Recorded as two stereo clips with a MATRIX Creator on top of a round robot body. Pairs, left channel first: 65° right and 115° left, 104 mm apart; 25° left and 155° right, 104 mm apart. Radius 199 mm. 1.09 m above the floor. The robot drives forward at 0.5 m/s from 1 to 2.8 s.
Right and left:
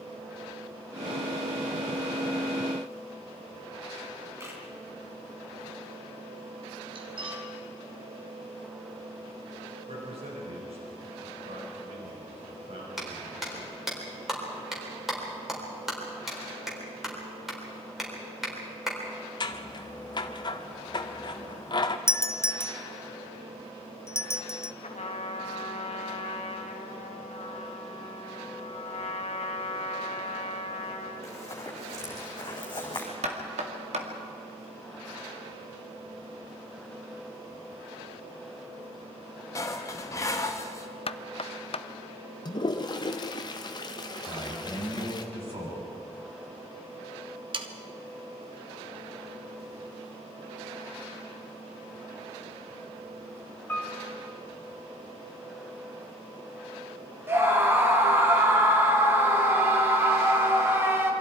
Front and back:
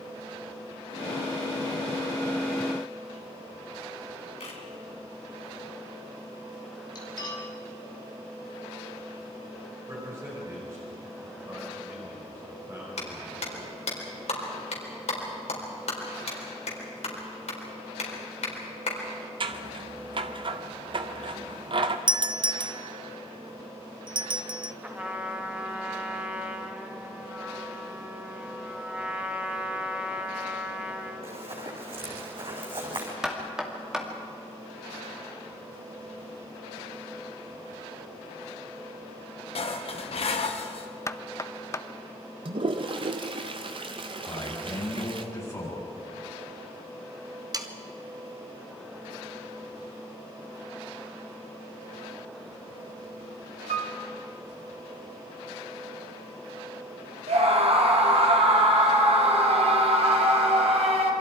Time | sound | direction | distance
4.4 | a camera shutter | 45° left | 3 m
7.0 | cutlery clinking | 70° left | 2 m
9.9 | a man speaking | 140° left | 4.5 m
13.0 | a clap | 25° left | 4 m
19.4 | scissors | 115° right | 0.5 m
22.1 | a doorbell | 125° right | 0.9 m
24.8 | a trumpet | 80° right | 1.8 m
31.2 | running footsteps | 130° right | 5 m
33.2 | knocking | 120° left | 2 m
39.5 | dishes clattering | 5° right | 0.8 m
41.1 | knocking | 40° right | 0.7 m
42.5 | a toilet flushing | 120° right | 0.6 m
44.2 | a man speaking | 85° left | 7.5 m
47.5 | sawing | 150° left | 1.5 m
53.7 | a piano | 140° right | 1.4 m
57.3 | a scream | straight behind | 3.5 m